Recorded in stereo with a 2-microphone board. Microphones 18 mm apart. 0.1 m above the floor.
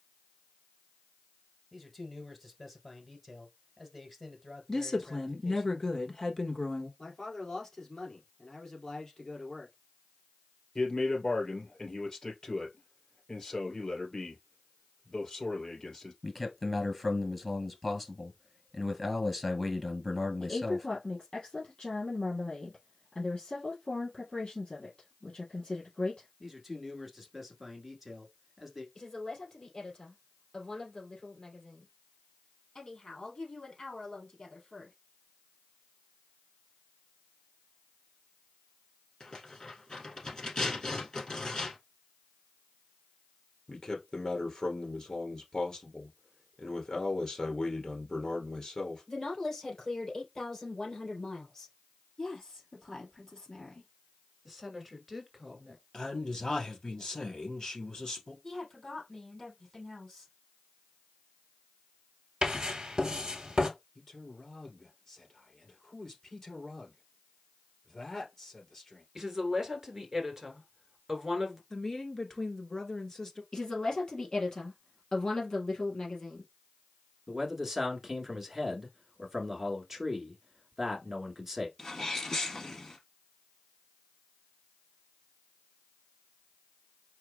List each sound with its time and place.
1.7 s a man speaking: 10° left (ahead or behind), 1.3 m
4.7 s a woman speaking: 30° left (ahead or behind), 1.2 m
7.0 s a man speaking: 30° left (ahead or behind), 1.9 m
10.8 s a man speaking: 30° left (ahead or behind), 2.5 m
16.2 s a man speaking: 10° left (ahead or behind), 1.4 m
20.4 s a woman speaking: 45° left (ahead or behind), 2.5 m
26.4 s a man speaking: 10° right (ahead or behind), 1.1 m
28.9 s a woman speaking: 30° left (ahead or behind), 2.5 m
32.8 s a woman speaking: 45° left (ahead or behind), 3 m
39.2 s tearing paper: 45° left (ahead or behind), 3 m
43.7 s a man speaking: 35° left (ahead or behind), 1.6 m
49.1 s a woman speaking: 30° left (ahead or behind), 3 m
52.2 s a woman speaking: 45° left (ahead or behind), 4 m
54.5 s a woman speaking: 5° right (ahead or behind), 1.5 m
55.9 s a man speaking: 40° left (ahead or behind), 2.5 m
58.4 s a woman speaking: 25° left (ahead or behind), 4 m
62.4 s writing: 45° right (ahead or behind), 1.1 m
64.0 s a man speaking: 25° left (ahead or behind), 2.5 m
69.2 s a woman speaking: 25° right (ahead or behind), 1.4 m
71.7 s a woman speaking: 25° left (ahead or behind), 1.2 m
73.5 s a woman speaking: 45° left (ahead or behind), 2.5 m
77.3 s a man speaking: 20° right (ahead or behind), 1.2 m
81.8 s a sneeze: 30° left (ahead or behind), 1.4 m